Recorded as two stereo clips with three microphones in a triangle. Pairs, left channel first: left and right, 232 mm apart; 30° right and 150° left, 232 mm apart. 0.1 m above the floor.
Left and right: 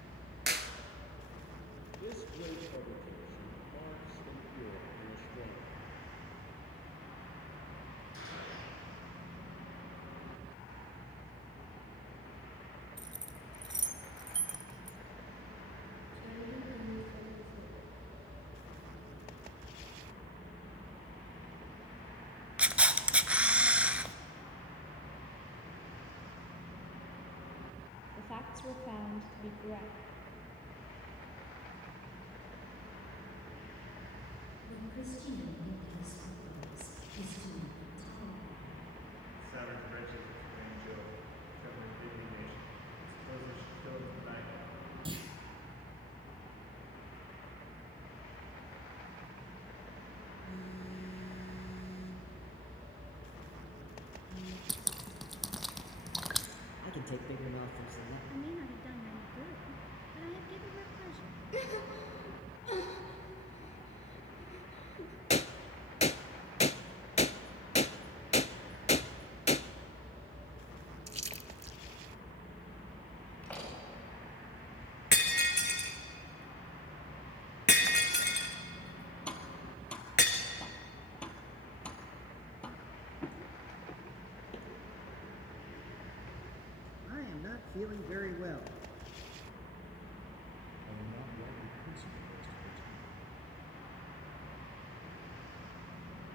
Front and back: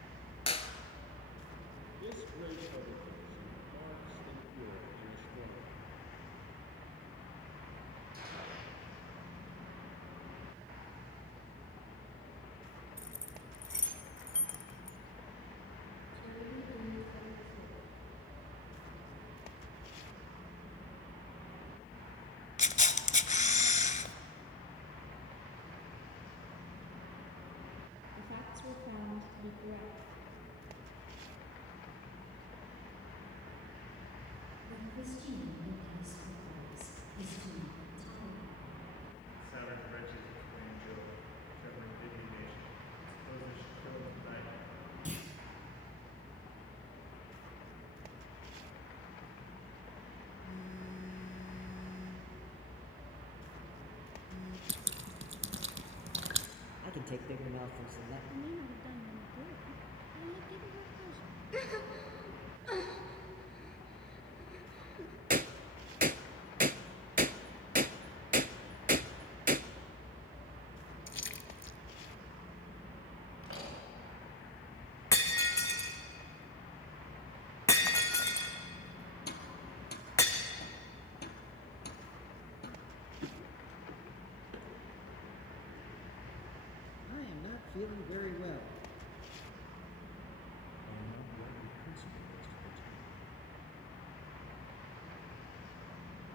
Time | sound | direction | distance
0.5 | a clap | 85° right | 1.3 m
2.0 | a man speaking | 130° left | 3 m
8.1 | a gunshot | 105° left | 5 m
13.0 | keys jangling | 30° right | 1.1 m
16.1 | a woman speaking | 65° right | 10 m
22.6 | a camera shutter | 10° right | 0.8 m
28.2 | a woman speaking | 175° left | 2.5 m
34.7 | a woman speaking | 135° left | 8.5 m
39.4 | a man speaking | 65° right | 7 m
45.0 | a clunk | 155° right | 3.5 m
50.4 | a phone buzzing | 25° left | 3.5 m
54.7 | dripping | straight behind | 0.8 m
56.8 | a man speaking | 105° left | 3 m
58.3 | a woman speaking | 175° right | 1.2 m
61.5 | a gasp | 55° left | 1.8 m
65.3 | a gunshot | 130° left | 0.5 m
71.1 | a splash | 30° right | 0.6 m
73.4 | a door slam | 175° left | 8 m
75.1 | breaking glass | 45° left | 2.5 m
79.3 | tapping | 5° left | 1.9 m
83.2 | footsteps | 175° left | 1.3 m
87.0 | a man speaking | 30° right | 1.3 m
90.9 | a man speaking | 55° right | 3.5 m